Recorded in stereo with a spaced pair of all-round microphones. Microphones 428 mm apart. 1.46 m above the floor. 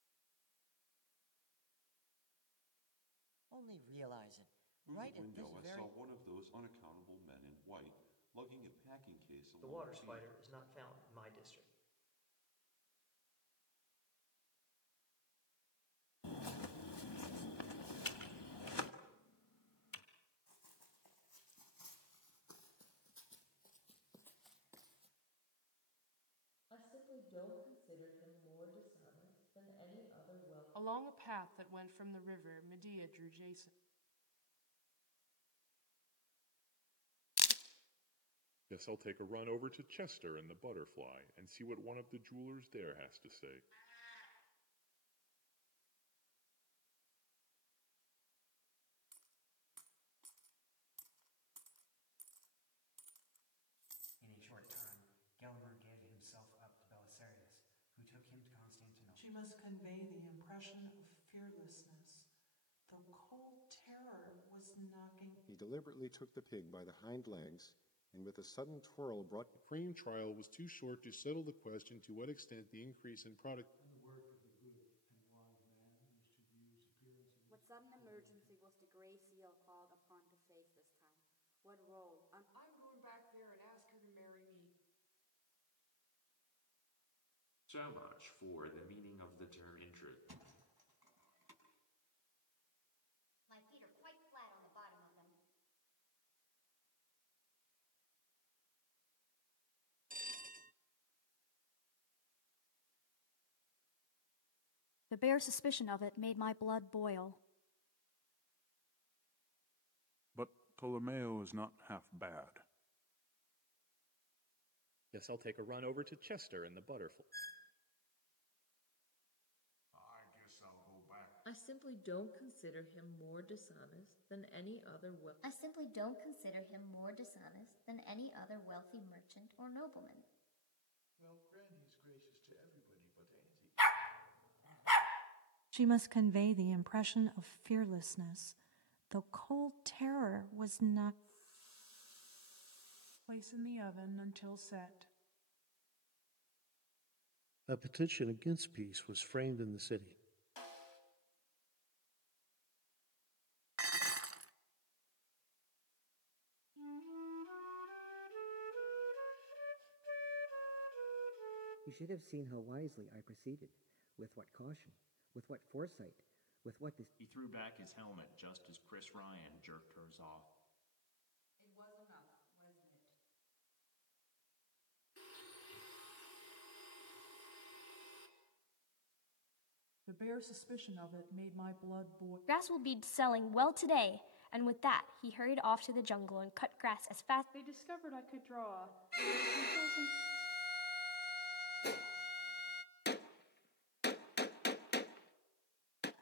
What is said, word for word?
Only realize it. Through right the window, I very... saw one of those unaccountable men in white lugging a packing case along the water spider is not found in my district. I simply don't consider him more dishonest than any other wealthy. Along a path that went from the river, Medea drew Jason. Guess I'll take a run over to Chester and the Butterfly and see what one of the jewelers there has to say. In a short time, Gellimer gave himself up to Belisarius, who took him to Constantinople. She must convey the impression of fearlessness. The cold terror was knocking. He deliberately took the pig by the hind legs, and with a sudden twirl brought... The frame trial was too short to settle the question to what extent the increase in product... The work of a good and wise man is to use appearances... What sudden emergency was the Grey Seal called upon to face this time? What role? I'm, I'm going back there and ask her to marry me. So much for the meaning of the term interest. My feet are quite flat on the bottom of them. The bare suspicion of it made my blood boil. But Ptolemy is not half bad. Guess I'll take a run over to Chester and the Butterfly. I guess I'll go back. I simply don't consider him more dishonest than any other wealthy. I simply don't consider him more dishonest than any other wealthy merchant or nobleman. Well, Granny's gracious to everybody but Auntie. She must convey the impression of fearlessness, though cold terror was not. Place in the oven until set. A petition against peace was framed in the city. You should have seen how wisely I proceeded, with what caution, with what foresight, with what... Dis- he threw back his helmet just as Chris Ryan jerked hers off. It was enough, wasn't it? The bare suspicion of it made my blood boil. Grass will be selling well today, and with that, he hurried off to the jungle and cut grass as fast... They discovered I could draw.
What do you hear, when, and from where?
3.5 s a man speaking: 75° right (ahead or behind), 1.1 m
4.9 s a man speaking: 70° right (ahead or behind), 3.5 m
9.6 s a man speaking: centre (ahead or behind), 6 m
16.2 s a bird: 65° left (ahead or behind), 1.7 m
18.1 s typing on a keyboard: 50° left (ahead or behind), 2.0 m
20.5 s running footsteps: 60° left (ahead or behind), 6 m; by 25.1 s 15° right (ahead or behind), 3.5 m
26.7 s a woman speaking: 10° left (ahead or behind), 7.5 m
30.8 s a woman speaking: 65° right (ahead or behind), 1.2 m
37.4 s a crack: 60° left (ahead or behind), 0.8 m
38.7 s a man speaking: 20° right (ahead or behind), 0.8 m
43.7 s a cat meowing: 65° left (ahead or behind), 6 m
49.1 s a dropped coin: 45° right (ahead or behind), 1.6 m
54.2 s a man speaking: 80° left, 7.5 m
59.2 s a woman speaking: 80° left, 5.5 m
65.5 s a man speaking: 10° left (ahead or behind), 1.1 m
69.5 s a man speaking: 20° left (ahead or behind), 0.9 m
73.8 s a man speaking: 40° left (ahead or behind), 9.5 m
77.5 s a woman speaking: 5° right (ahead or behind), 4 m
82.5 s a woman speaking: 50° right (ahead or behind), 5 m
87.7 s a man speaking: 40° left (ahead or behind), 4 m
90.3 s a thud: 55° right (ahead or behind), 7.5 m
93.5 s a woman speaking: 65° left (ahead or behind), 6 m
100.1 s a bell: 20° right (ahead or behind), 0.5 m
105.1 s a woman speaking: 60° left (ahead or behind), 0.5 m
110.3 s a man speaking: 5° right (ahead or behind), 0.6 m
115.1 s a man speaking: 20° right (ahead or behind), 0.8 m
117.3 s a squeak: 20° right (ahead or behind), 0.8 m
119.9 s a man speaking: 50° left (ahead or behind), 6 m
121.5 s a woman speaking: 25° left (ahead or behind), 1.9 m
125.4 s a woman speaking: 50° left (ahead or behind), 2 m
131.2 s a man speaking: 90° right, 6 m
133.8 s a dog barking: 45° left (ahead or behind), 2 m
135.7 s a woman speaking: 65° right (ahead or behind), 0.6 m
141.2 s a running tap: 40° right (ahead or behind), 6.5 m
143.3 s a woman speaking: 65° right (ahead or behind), 1.3 m
147.7 s a man speaking: 20° right (ahead or behind), 0.6 m
150.6 s a snare drum: 70° left (ahead or behind), 4.5 m
153.8 s dishes clattering: 35° right (ahead or behind), 0.6 m
156.8 s a flute: 70° right (ahead or behind), 1.6 m
161.9 s a man speaking: 25° right (ahead or behind), 0.5 m
167.2 s a man speaking: 45° left (ahead or behind), 2.5 m
171.6 s a woman speaking: 40° left (ahead or behind), 9.5 m
175.2 s a blender: 30° left (ahead or behind), 5 m
180.1 s a woman speaking: 90° right, 1.7 m
182.5 s a woman speaking: 55° left (ahead or behind), 0.7 m
187.5 s a woman speaking: centre (ahead or behind), 3.5 m
189.1 s a violin: 20° left (ahead or behind), 1.7 m
191.8 s a gunshot: 25° left (ahead or behind), 0.8 m